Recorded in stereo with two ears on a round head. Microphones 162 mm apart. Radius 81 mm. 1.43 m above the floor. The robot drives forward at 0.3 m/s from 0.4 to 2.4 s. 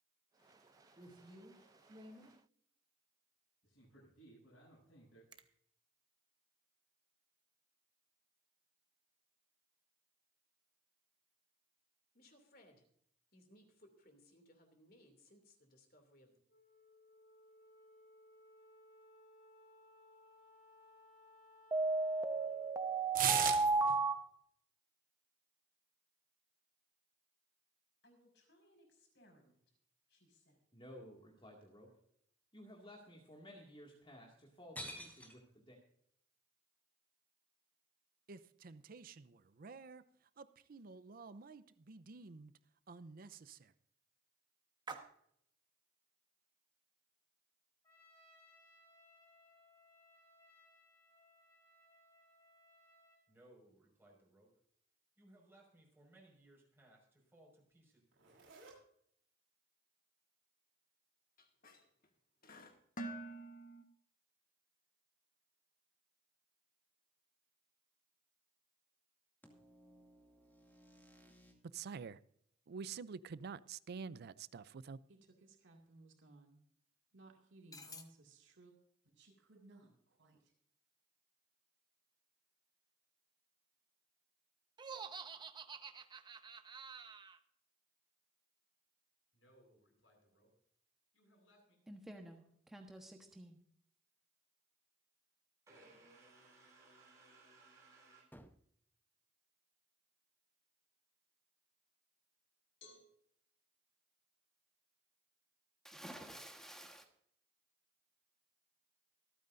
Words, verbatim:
With you, Raymond? They seem pretty deep, but I don't think they're... Mister Fred, these neat footprints seem to have been made since the discovery of the... I will try an experiment, she said. No, replied the rope. You have left me for many years past to fall to pieces with the day. If temptation were rare, a penal law might be deemed unnecessary. No, replied the rope. You have left me for many years past to fall to pieces. But sire, we simply could not stand that stuff without... He took his cap and was gone, not heeding Alice's shrill... But she could not quite. No, replied the rope. You have left me... Inferno, Canto sixteen.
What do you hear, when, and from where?
0.9 s a woman speaking: 25° right (ahead or behind), 3 m
3.6 s a man speaking: 85° left, 9 m
5.3 s a finger snap: 25° right (ahead or behind), 1.0 m
12.2 s a woman speaking: 50° left (ahead or behind), 3 m
16.5 s a flute: 60° left (ahead or behind), 4 m
21.7 s an alarm: 15° right (ahead or behind), 1.0 m
23.1 s tearing paper: 50° right (ahead or behind), 1.6 m
28.0 s a woman speaking: 75° left (ahead or behind), 5.5 m
30.7 s a man speaking: 30° left (ahead or behind), 2.5 m
34.8 s breaking glass: 10° left (ahead or behind), 2.5 m
38.3 s a man speaking: 50° right (ahead or behind), 0.8 m
44.9 s a splash: 25° right (ahead or behind), 1.4 m
47.8 s a trumpet: 25° left (ahead or behind), 5 m
53.3 s a man speaking: 15° right (ahead or behind), 5.5 m
58.1 s a zipper: 75° right (ahead or behind), 9 m
61.4 s a squeak: 55° left (ahead or behind), 1.7 m
63.0 s dishes clattering: 50° left (ahead or behind), 1.3 m
69.4 s a microwave: 10° left (ahead or behind), 2.5 m
71.6 s a man speaking: 60° right (ahead or behind), 0.5 m
75.1 s a woman speaking: 70° right (ahead or behind), 2.5 m
77.7 s cutlery clinking: 20° left (ahead or behind), 1.1 m
79.0 s a woman speaking: 70° right (ahead or behind), 7.5 m
84.8 s laughter: 25° right (ahead or behind), 1.1 m
89.3 s a man speaking: 85° left, 8 m
91.9 s a woman speaking: centre (ahead or behind), 1.3 m
95.7 s a blender: 20° right (ahead or behind), 8 m
98.3 s a gunshot: 10° left (ahead or behind), 0.8 m
102.8 s a cowbell: 75° left (ahead or behind), 5 m
105.8 s a splash: 5° left (ahead or behind), 1.4 m